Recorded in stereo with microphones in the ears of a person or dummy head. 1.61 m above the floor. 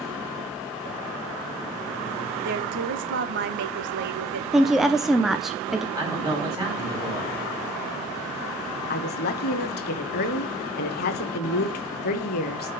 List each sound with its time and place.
2.5 s a woman speaking: 60° right (ahead or behind), 0.6 m
4.5 s a woman speaking: 5° right (ahead or behind), 0.6 m
6.0 s a man speaking: 20° right (ahead or behind), 3 m
8.9 s a woman speaking: 45° left (ahead or behind), 0.7 m